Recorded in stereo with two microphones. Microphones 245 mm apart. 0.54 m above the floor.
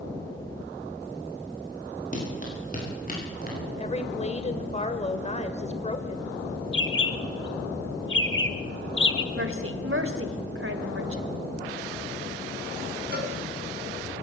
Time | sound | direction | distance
2.1 | running footsteps | 30° left (ahead or behind) | 9.5 m
3.8 | a woman speaking | 25° left (ahead or behind) | 1.8 m
6.7 | a bird | 50° left (ahead or behind) | 1.2 m
9.3 | a woman speaking | 60° right (ahead or behind) | 2 m
13.1 | a cowbell | 45° right (ahead or behind) | 2 m